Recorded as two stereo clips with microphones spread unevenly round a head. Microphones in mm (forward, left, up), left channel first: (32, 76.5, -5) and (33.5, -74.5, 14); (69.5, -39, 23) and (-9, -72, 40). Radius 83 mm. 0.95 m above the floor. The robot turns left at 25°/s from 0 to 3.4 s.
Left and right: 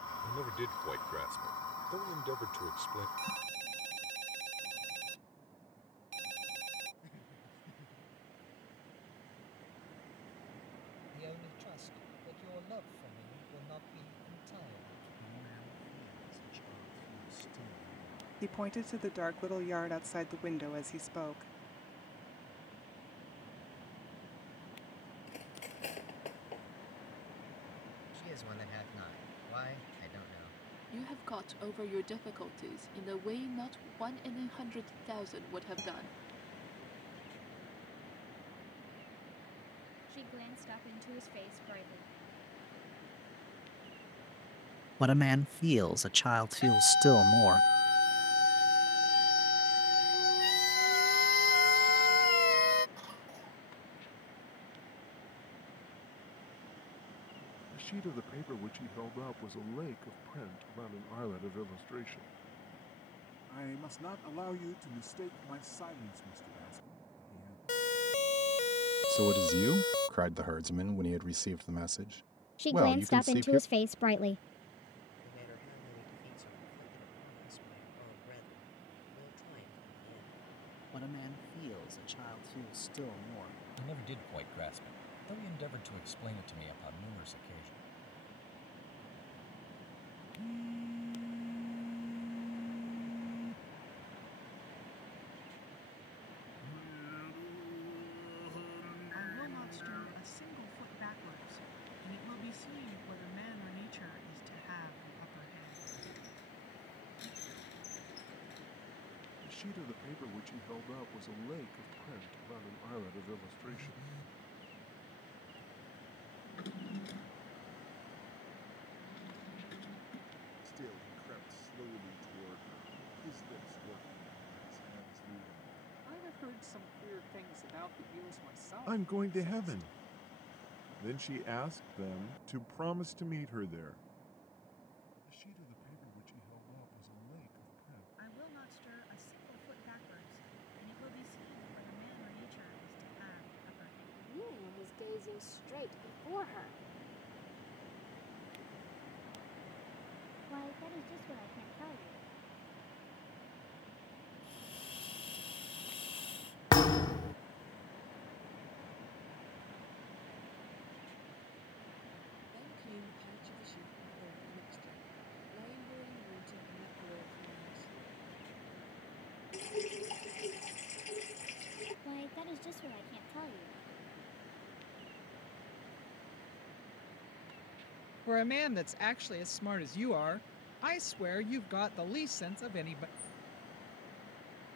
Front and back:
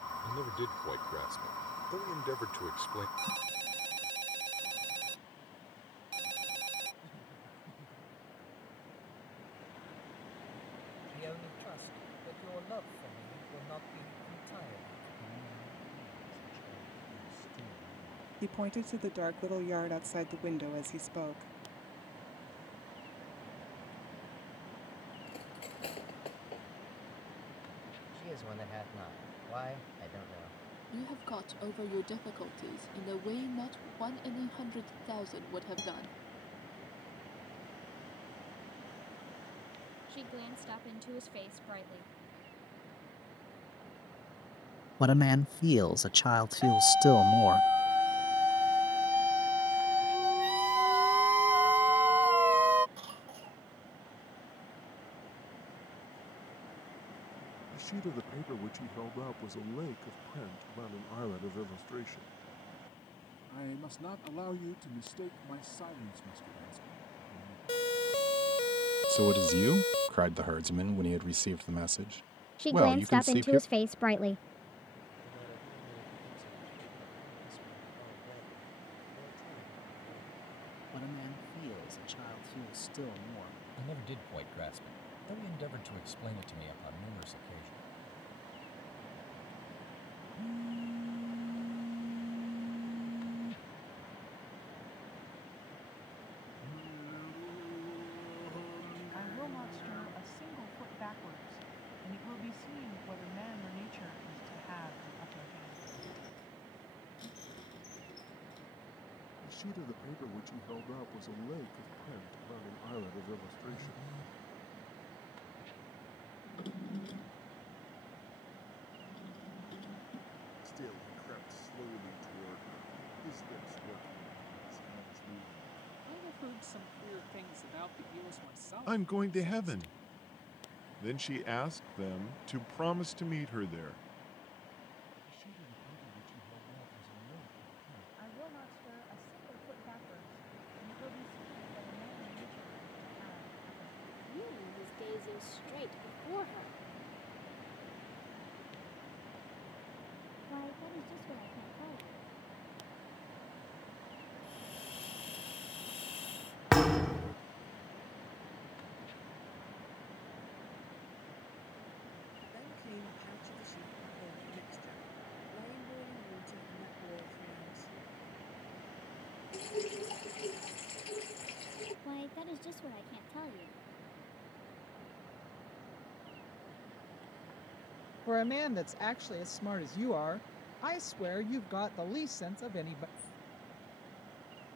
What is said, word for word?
I never did quite grasp it, though he endeavored to explain. I only trust that your love for me will not be entirely. He pointed to the dark little yard outside the window as he spoke. She is one that hath not. Why? I don't know. You have got over your difficulties in a way not one in a hundred thousand would have done. She glanced up into his face brightly. What a man feels, a child feels still more. The sheet of the paper which he held up was a lake of print around an islet of illustration. I must not allow you to mistake my silence, Mister Ransom. So it is you? Cried the herdsman when he had received the message. She well, glanced up into his face brightly. What a man feels, a child feels still more. I never did quite grasp it, though he endeavored to explain it to me upon numerous occasions. I will not stir a single foot backwards, and it will be seen whether man or nature is to have the upper hand. The sheet of the paper which he held up was a lake of print around an islet of illustration. Still, he crept slowly toward her, his lips working, his hands moving. I've heard some queer things about the eels myself. I'm going to heaven. Then she asked them to promise to meet her there. The sheet of the paper which he held up was a lake of print. I will not stir a single foot backwards, and it will be seen that a man of nature is to have upper hand. You is gazing straight before her. Why, that is just what I can't tell you. Then came the patch of the sheep and the mixture, lying boiling water in that boil flames. Why, that is just what I can't tell you. For a man that's actually as smart as you are, I swear you've got the least sense of anybody.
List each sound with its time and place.
0.2 s a man speaking: 15° left; by 3.1 s 55° right
3.2 s a ringtone: 135° right; by 6.9 s 140° right
7.0 s laughter: 60° left
11.1 s a man speaking: 45° right
15.2 s a man speaking: 95° left
18.4 s a woman speaking: straight behind
25.3 s cutlery clinking: 50° left
28.1 s a man speaking: 115° left
30.9 s a woman speaking: straight ahead
35.8 s a guitar: 20° right
40.1 s a woman speaking: 140° right
45.0 s a man speaking: 5° left
46.6 s a scream: 125° left
53.0 s a cough: 165° right
57.7 s a man speaking: 20° left
63.5 s a man speaking: 20° left
67.7 s a siren: 55° left; by 70.1 s 25° left
69.1 s a man speaking: 155° right
72.6 s a woman speaking: 90° left
75.2 s a man speaking: 65° left
80.9 s a man speaking: 35° left
83.8 s a man speaking: 40° left
90.3 s a phone buzzing: straight behind
96.6 s singing: 85° left
99.1 s a woman speaking: 110° left
105.6 s dishes clattering: 80° left
109.4 s a man speaking: 10° left
113.7 s a phone buzzing: 65° left
116.5 s a drawer: 75° left
120.7 s a man speaking: 25° right
126.1 s a woman speaking: 165° right
128.9 s a man speaking: 30° right
135.2 s a man speaking: 60° left
138.2 s a woman speaking: 105° left
144.2 s a woman speaking: 20° left
150.5 s a woman speaking: 10° left
154.4 s a hiss: 35° left
156.7 s a thud: 140° left
162.5 s a woman speaking: 35° right
169.5 s dripping: 45° left
172.1 s a woman speaking: 40° left
178.3 s a woman speaking: 70° left
183.2 s a bird: 45° left